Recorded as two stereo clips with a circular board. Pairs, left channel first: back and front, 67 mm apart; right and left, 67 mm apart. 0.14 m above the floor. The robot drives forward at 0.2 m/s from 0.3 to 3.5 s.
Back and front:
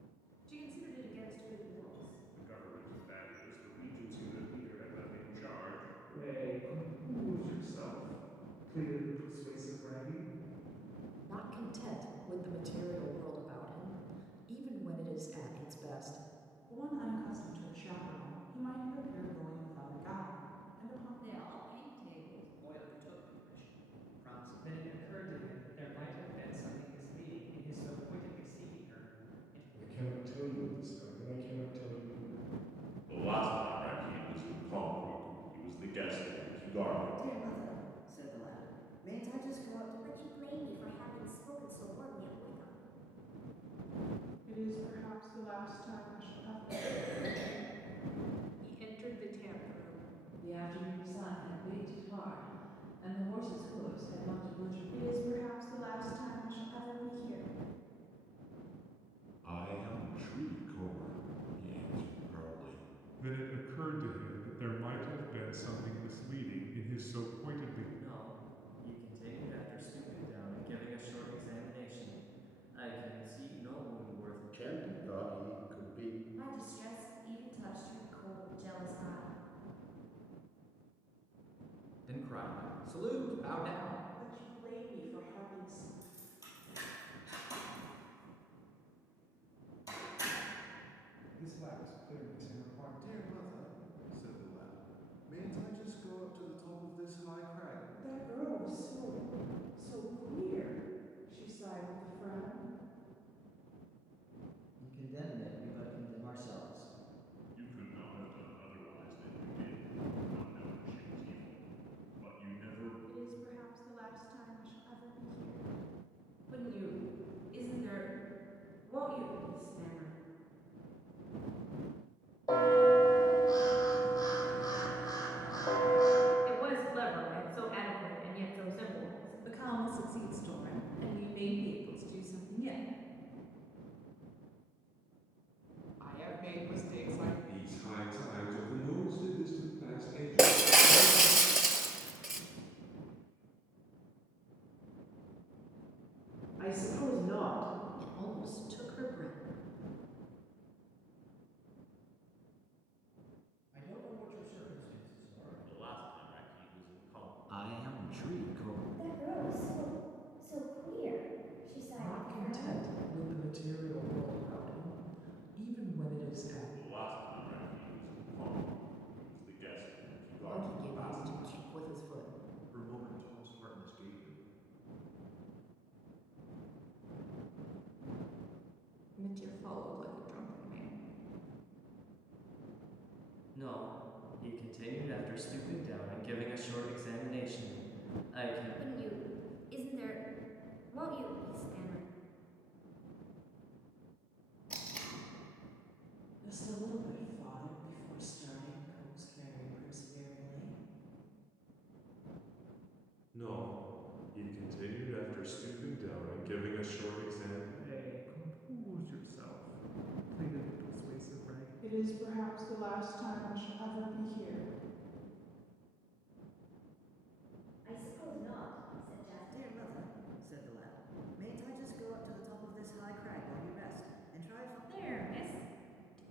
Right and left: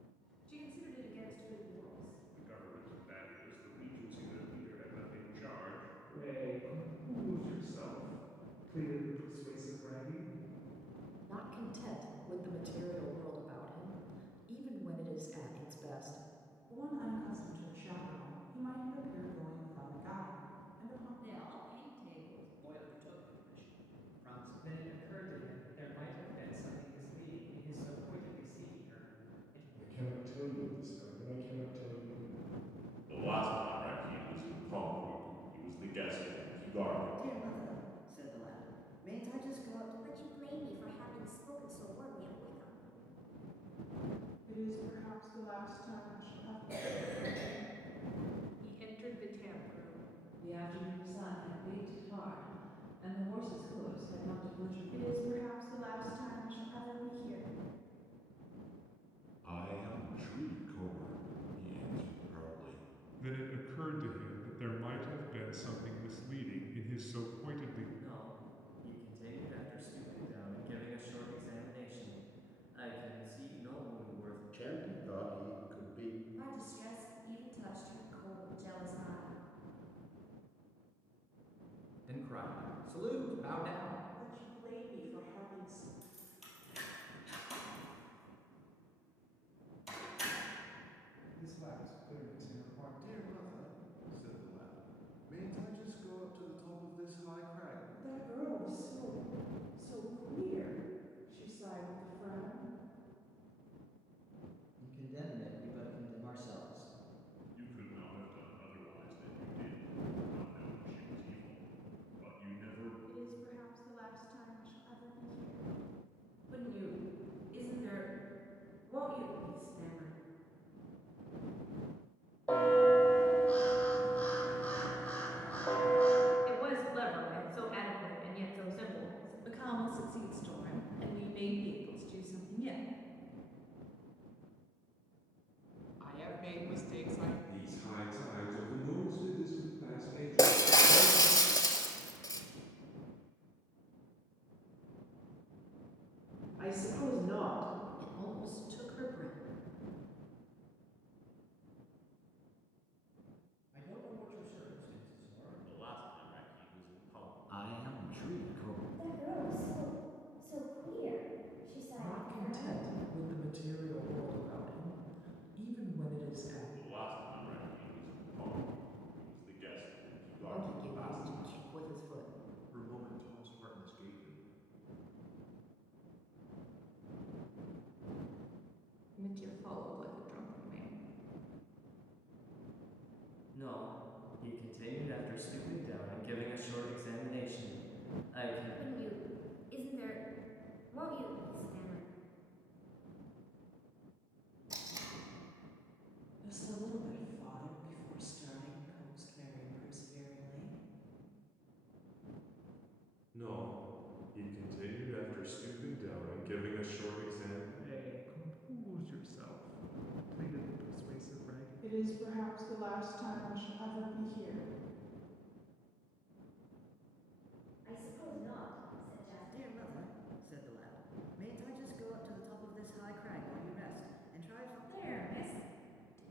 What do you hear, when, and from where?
0.5 s a woman speaking: 110° right, 1.6 m; by 2.2 s 140° right, 1.6 m
2.3 s a man speaking: 150° left, 2 m
6.1 s a woman speaking: 155° right, 2 m
11.2 s a woman speaking: 80° left, 1.3 m
16.7 s a woman speaking: 100° left, 1.9 m
21.2 s a woman speaking: 50° left, 1.8 m
22.6 s a man speaking: 130° left, 1.6 m
24.6 s a man speaking: 140° right, 3 m
29.7 s a man speaking: 95° left, 3 m
33.1 s a man speaking: 100° left, 2.5 m
37.2 s a man speaking: 160° left, 2 m
40.0 s a woman speaking: 170° right, 1.6 m
44.5 s a woman speaking: 120° right, 1.7 m
46.7 s a cough: 80° left, 1.5 m
48.6 s a woman speaking: 115° left, 1.4 m
50.4 s a woman speaking: 160° left, 2.5 m
54.9 s a woman speaking: 150° left, 2.5 m
59.4 s a man speaking: 135° right, 1.1 m
63.2 s a man speaking: 35° left, 1.2 m
68.0 s a man speaking: 50° left, 2 m
74.5 s a man speaking: 140° right, 1.4 m
76.4 s a woman speaking: 65° left, 1.9 m
82.1 s a man speaking: 95° left, 1.5 m
84.2 s a woman speaking: 110° left, 2.5 m
86.0 s keys jangling: straight behind, 2 m
91.4 s a man speaking: 130° right, 3 m
93.0 s a man speaking: 140° left, 1.6 m
97.9 s a woman speaking: 100° left, 2.0 m
104.8 s a man speaking: 50° left, 1.8 m
107.5 s a man speaking: 65° left, 2 m
113.1 s a woman speaking: 55° right, 1.4 m
116.5 s a woman speaking: 60° left, 1.7 m
122.5 s a bell: 160° right, 0.9 m
126.5 s a woman speaking: 150° right, 1.3 m
129.4 s a woman speaking: 160° right, 1.5 m
136.0 s a woman speaking: straight ahead, 1.1 m
137.5 s a man speaking: 115° right, 2.5 m
140.4 s breaking glass: 85° right, 0.5 m
146.6 s a woman speaking: 150° left, 1.3 m
148.0 s a woman speaking: 115° right, 1.5 m
153.7 s a man speaking: 55° left, 2.5 m
155.7 s a man speaking: 135° right, 1.3 m
157.5 s a man speaking: 70° right, 1.1 m
158.9 s a woman speaking: 75° left, 2.5 m
162.0 s a woman speaking: 60° left, 1.9 m
166.8 s a man speaking: 155° left, 2.5 m
170.4 s a woman speaking: 85° left, 1.3 m
172.7 s a man speaking: 50° left, 1.9 m
179.2 s a woman speaking: 80° left, 1.1 m
183.6 s a man speaking: 105° right, 1.4 m
188.8 s a woman speaking: 100° right, 1.1 m
194.7 s tape being pulled: 110° left, 0.9 m
196.4 s a woman speaking: 170° left, 2.5 m
203.3 s a man speaking: 120° left, 1.5 m
207.7 s a woman speaking: 35° left, 1.4 m
211.8 s a woman speaking: 135° left, 3 m
217.8 s a woman speaking: 135° right, 1.7 m
219.5 s a man speaking: 40° left, 1.6 m
224.9 s a woman speaking: 105° right, 1.4 m